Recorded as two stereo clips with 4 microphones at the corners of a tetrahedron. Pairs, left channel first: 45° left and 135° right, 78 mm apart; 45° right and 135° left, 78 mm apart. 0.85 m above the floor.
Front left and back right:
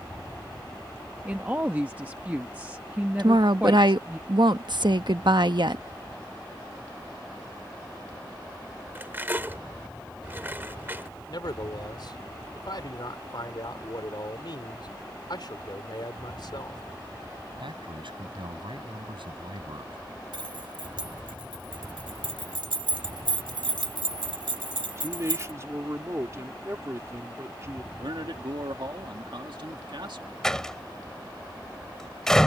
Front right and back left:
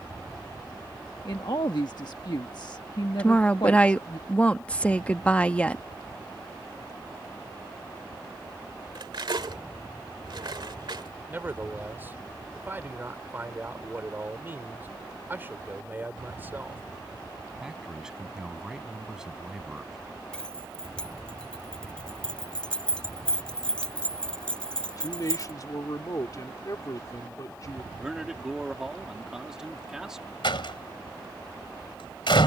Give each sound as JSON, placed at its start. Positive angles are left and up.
{"t": 1.2, "sound": "a woman speaking", "azimuth_deg": -65}
{"t": 3.2, "sound": "a woman speaking", "azimuth_deg": -115}
{"t": 8.9, "sound": "cutlery clinking", "azimuth_deg": 160}
{"t": 11.3, "sound": "a man speaking", "azimuth_deg": 70}
{"t": 17.6, "sound": "a man speaking", "azimuth_deg": -140}
{"t": 20.3, "sound": "keys jangling", "azimuth_deg": -120}
{"t": 24.8, "sound": "a man speaking", "azimuth_deg": -85}
{"t": 27.9, "sound": "a man speaking", "azimuth_deg": -140}
{"t": 30.4, "sound": "a door slam", "azimuth_deg": -40}